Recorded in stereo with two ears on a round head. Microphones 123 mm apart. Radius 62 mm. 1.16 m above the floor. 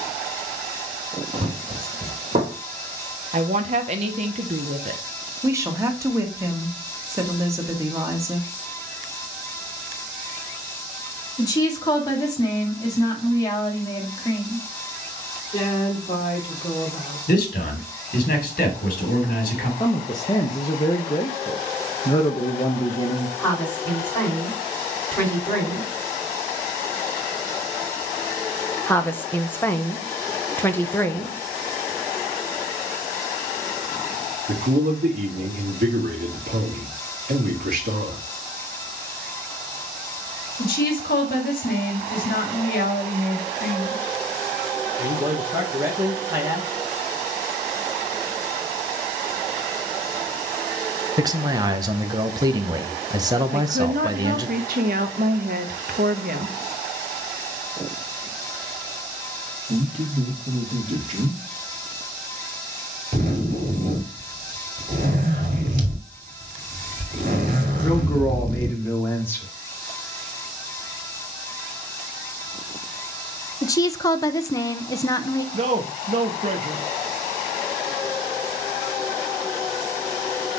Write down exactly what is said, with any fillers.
I won't have anything to do with it. We shall have to whip him, said Elizabeth Eliza. The cheese called by this name is not in reality made of cream. Stand by to go about. This done, his next step was to organize a company. Some of the stanzas are very graceful, notably one beginning, Harvest in Spain, twenty-three. Harvest in Spain, twenty-three. The cool of the evening invigorated the pony, and we pushed on. The cheese called by this name is not in reality made of cream. Are you going to start directly? I asked. Fixing my eyes on the girl pleadingly, I settled myself by the engine. I could not help reaching out my head toward him. We did not know the addiction. Rilgarol made him no answer. The cheese called by this name is not in re- No, no, Frederick.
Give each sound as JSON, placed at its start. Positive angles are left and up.
{"t": 1.3, "sound": "running footsteps", "side_deg": -40, "distance_m": 2.0}
{"t": 3.3, "sound": "a woman speaking", "side_deg": -50, "distance_m": 1.0}
{"t": 5.4, "sound": "a woman speaking", "side_deg": -25, "distance_m": 1.4}
{"t": 11.4, "sound": "a woman speaking", "side_deg": 30, "distance_m": 1.9}
{"t": 15.3, "sound": "a woman speaking", "side_deg": 35, "distance_m": 3.0}
{"t": 17.3, "sound": "a man speaking", "side_deg": 70, "distance_m": 3.0}
{"t": 19.8, "sound": "a man speaking", "side_deg": 30, "distance_m": 0.8}
{"t": 23.4, "sound": "a woman speaking", "side_deg": 15, "distance_m": 4.0}
{"t": 28.9, "sound": "a woman speaking", "side_deg": 15, "distance_m": 0.8}
{"t": 34.5, "sound": "a man speaking", "side_deg": -80, "distance_m": 1.9}
{"t": 40.6, "sound": "a woman speaking", "side_deg": 80, "distance_m": 2.0}
{"t": 45.0, "sound": "a man speaking", "side_deg": -20, "distance_m": 1.4}
{"t": 51.2, "sound": "a man speaking", "side_deg": -30, "distance_m": 0.8}
{"t": 53.5, "sound": "a woman speaking", "side_deg": -70, "distance_m": 1.1}
{"t": 59.7, "sound": "a man speaking", "side_deg": -45, "distance_m": 1.5}
{"t": 63.1, "sound": "a zipper", "side_deg": -70, "distance_m": 2.5}
{"t": 67.8, "sound": "a man speaking", "side_deg": 15, "distance_m": 2.0}
{"t": 73.6, "sound": "a woman speaking", "side_deg": 25, "distance_m": 0.6}
{"t": 75.5, "sound": "a man speaking", "side_deg": -50, "distance_m": 1.1}